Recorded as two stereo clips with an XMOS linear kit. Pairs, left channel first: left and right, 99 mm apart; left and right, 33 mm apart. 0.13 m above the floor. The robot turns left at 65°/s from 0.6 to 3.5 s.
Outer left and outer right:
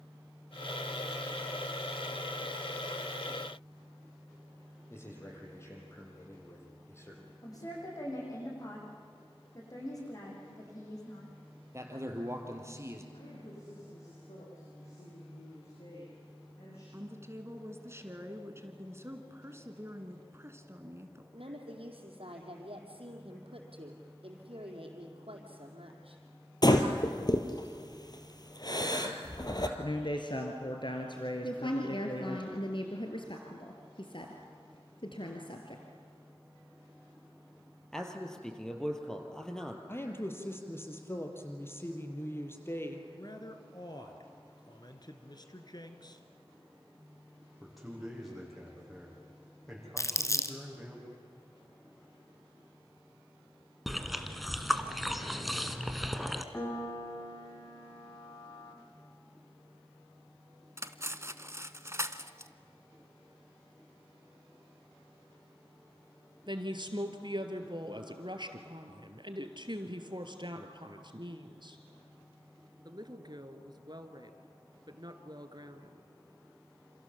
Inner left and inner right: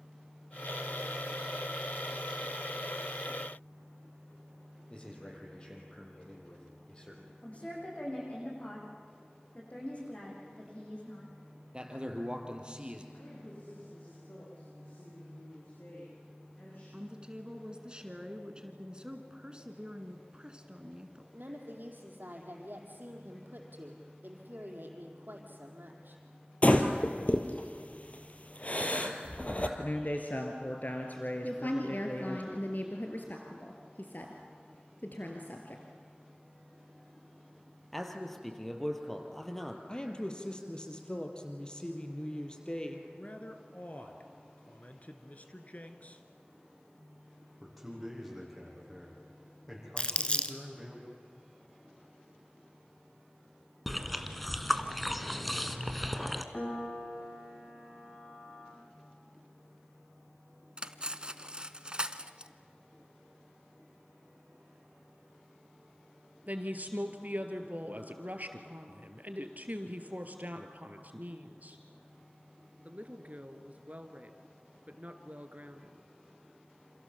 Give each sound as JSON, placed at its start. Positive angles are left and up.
{"t": 4.9, "sound": "a man speaking", "side_deg": 25, "distance_m": 6.0}
{"t": 7.4, "sound": "a woman speaking", "side_deg": 40, "distance_m": 8.0}
{"t": 11.7, "sound": "a man speaking", "side_deg": -30, "distance_m": 3.5}
{"t": 13.1, "sound": "a woman speaking", "side_deg": 80, "distance_m": 8.5}
{"t": 16.9, "sound": "a woman speaking", "side_deg": -25, "distance_m": 1.7}
{"t": 21.3, "sound": "a woman speaking", "side_deg": -70, "distance_m": 4.5}
{"t": 26.6, "sound": "breathing", "side_deg": 45, "distance_m": 1.9}
{"t": 29.8, "sound": "a man speaking", "side_deg": 55, "distance_m": 1.9}
{"t": 31.4, "sound": "a woman speaking", "side_deg": 55, "distance_m": 2.5}
{"t": 37.9, "sound": "a man speaking", "side_deg": 5, "distance_m": 3.0}
{"t": 39.9, "sound": "a woman speaking", "side_deg": 25, "distance_m": 3.0}
{"t": 43.2, "sound": "a man speaking", "side_deg": 45, "distance_m": 2.0}
{"t": 47.6, "sound": "a man speaking", "side_deg": 0, "distance_m": 7.5}
{"t": 50.0, "sound": "crumpling", "side_deg": 30, "distance_m": 1.3}
{"t": 53.9, "sound": "chewing", "side_deg": 0, "distance_m": 1.3}
{"t": 56.5, "sound": "a piano", "side_deg": 20, "distance_m": 7.5}
{"t": 60.8, "sound": "cutlery clinking", "side_deg": -30, "distance_m": 0.8}
{"t": 66.5, "sound": "a woman speaking", "side_deg": -50, "distance_m": 2.0}
{"t": 72.8, "sound": "a woman speaking", "side_deg": -45, "distance_m": 2.0}